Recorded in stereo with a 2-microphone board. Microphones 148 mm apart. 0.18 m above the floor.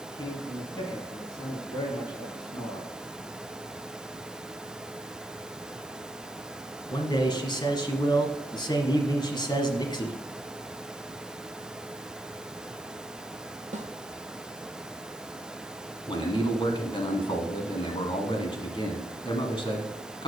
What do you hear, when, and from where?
0.1 s a man speaking: 35° left (ahead or behind), 1.7 m
6.9 s a man speaking: 35° left (ahead or behind), 1.1 m
13.7 s a snare drum: 60° right (ahead or behind), 1.0 m
16.1 s a man speaking: 35° left (ahead or behind), 1.4 m